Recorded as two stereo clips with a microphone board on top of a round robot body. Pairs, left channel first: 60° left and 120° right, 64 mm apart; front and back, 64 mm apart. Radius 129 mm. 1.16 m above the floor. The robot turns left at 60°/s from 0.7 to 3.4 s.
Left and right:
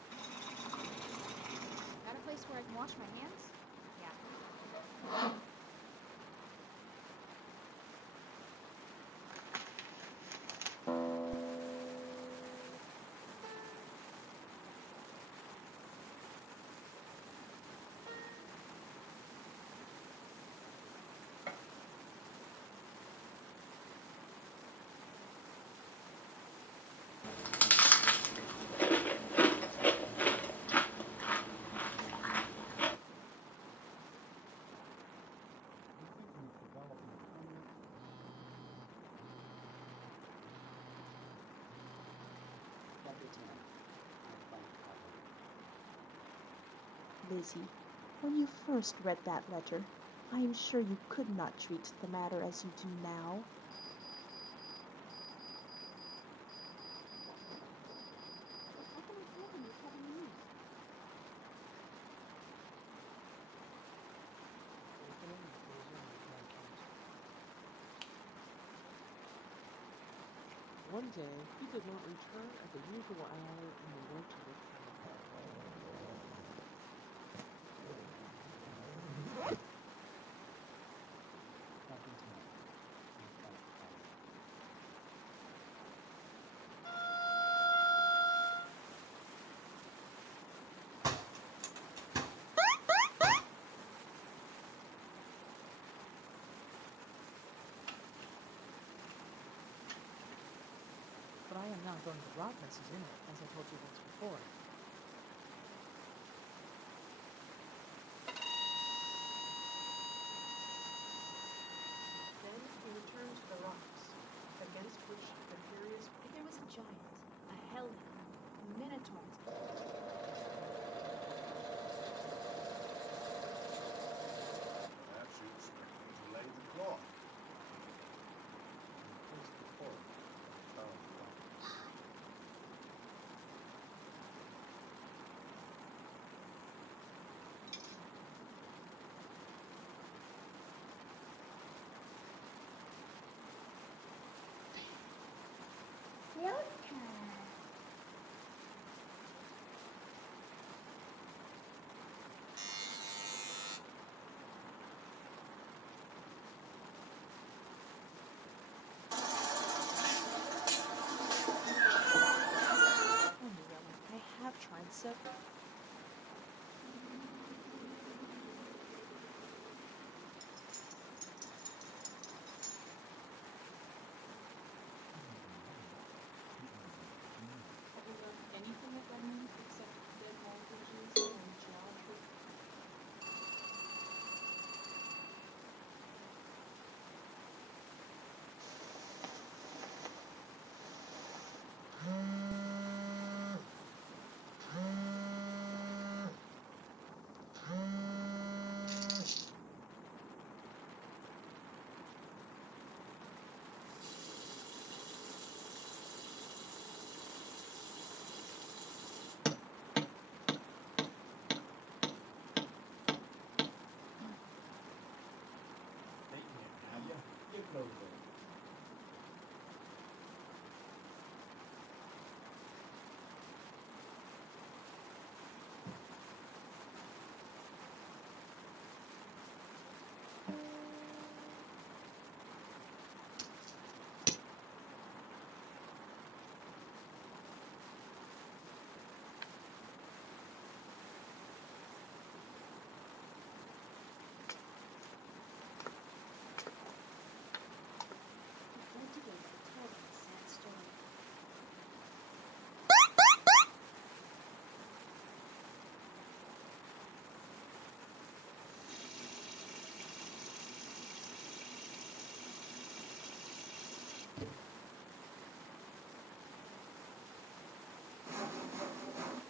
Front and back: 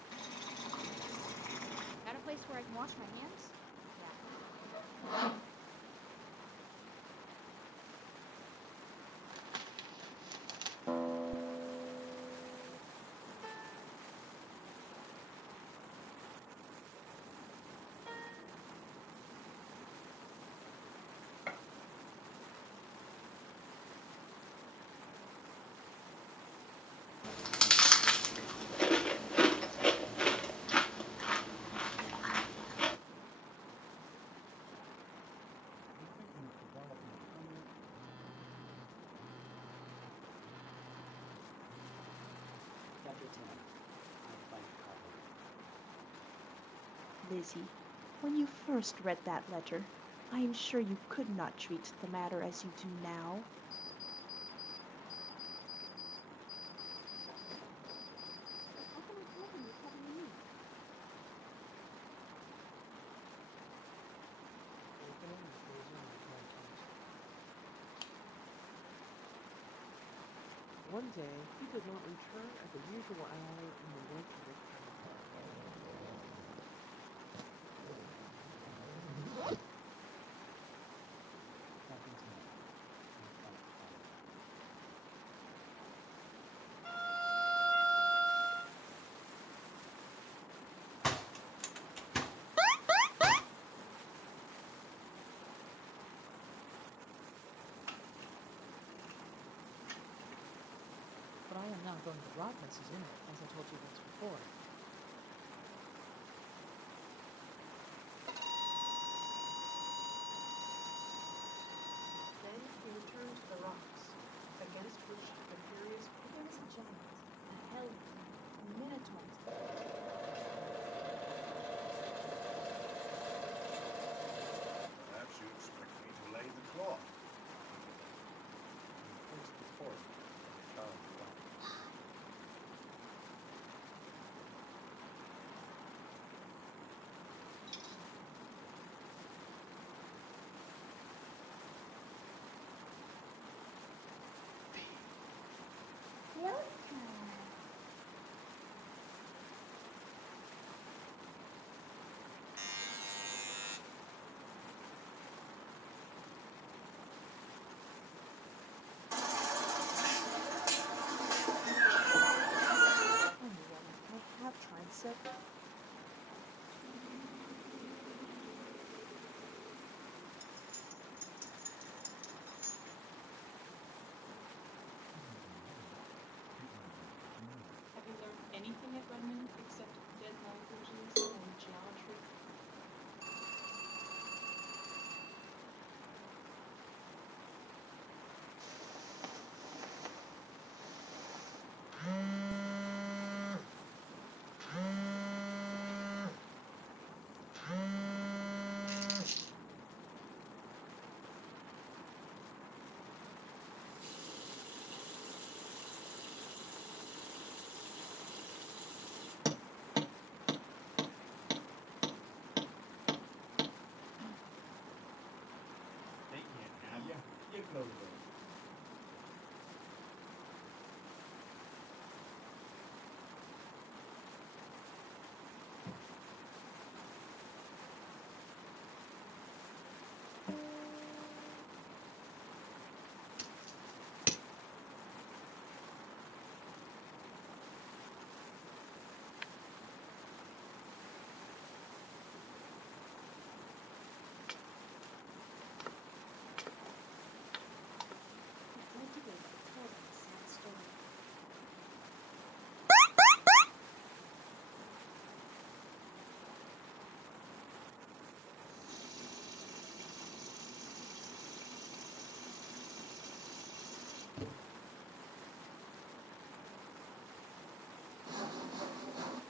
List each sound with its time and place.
0.1 s boiling: straight ahead, 2 m; by 1.9 s 75° right, 2 m
2.0 s a woman speaking: 90° right, 0.7 m; by 4.1 s 175° right, 0.7 m
4.2 s sawing: 35° left, 0.7 m
9.3 s crumpling: 175° right, 1.2 m
10.9 s a guitar: 115° left, 0.9 m
13.4 s a piano: 100° right, 4.5 m
18.1 s a piano: 110° right, 9 m
21.5 s a gunshot: 105° right, 3.5 m
27.2 s chewing: 60° left, 0.7 m
32.0 s a drawer: 110° right, 6.5 m
36.0 s a man speaking: 95° right, 5.5 m
37.9 s a phone buzzing: 110° right, 1.2 m
43.0 s a man speaking: 115° right, 3 m
47.2 s a woman speaking: 90° left, 0.5 m
53.7 s an alarm clock: 90° right, 3.5 m
58.9 s a woman speaking: 50° left, 0.5 m
65.0 s keys jangling: 25° right, 0.6 m
70.8 s a woman speaking: 50° left, 0.6 m
75.0 s a zipper: 175° right, 0.7 m
81.9 s a man speaking: 155° left, 2.5 m
86.8 s a violin: 80° left, 1.0 m
91.0 s a door slam: 90° right, 2 m
92.6 s an alarm: 130° right, 1.2 m
97.9 s a camera shutter: 125° right, 4 m
101.5 s a woman speaking: 160° right, 0.7 m
108.3 s a violin: 155° left, 2.5 m
112.4 s a woman speaking: 145° right, 3 m
116.2 s a woman speaking: 160° left, 2.0 m
119.5 s a drill: 110° right, 4.5 m
125.0 s a man speaking: 95° right, 8.5 m
131.6 s whispering: 150° right, 1.5 m
137.7 s a dropped coin: 160° right, 2.5 m
144.7 s whispering: 130° right, 1.6 m
146.3 s a child speaking: 130° left, 0.6 m
152.6 s a buzzer: 125° right, 2 m
159.1 s a baby crying: 135° right, 2 m
163.4 s a woman speaking: 145° left, 1.1 m
165.2 s a snare drum: 90° right, 3 m
166.7 s a running tap: 95° right, 4.5 m
170.4 s cutlery clinking: 120° right, 1.6 m
175.1 s a man speaking: 105° right, 9 m
177.9 s a woman speaking: 90° right, 4.5 m
181.2 s a cowbell: 130° left, 0.8 m
183.2 s a phone ringing: 130° right, 3 m
188.6 s a whoosh: 145° right, 1.9 m
191.9 s a phone buzzing: 95° right, 0.5 m
198.9 s crumpling: 125° right, 5 m
203.9 s a running tap: 110° right, 3.5 m
209.4 s hammering: 140° left, 0.8 m
214.2 s a gasp: 100° right, 4 m
216.3 s a man speaking: 100° right, 5 m
225.8 s knocking: 115° right, 8 m
230.5 s a guitar: 60° right, 0.9 m
233.4 s scissors: 115° right, 2 m
239.4 s tapping: 100° right, 0.8 m
244.5 s chopping: 105° left, 1.1 m
248.8 s a woman speaking: 120° right, 3.5 m
252.9 s an alarm: 130° right, 0.6 m
258.7 s a running tap: 160° left, 2 m
264.4 s a thud: 125° right, 1.4 m
268.3 s sawing: 170° right, 1.8 m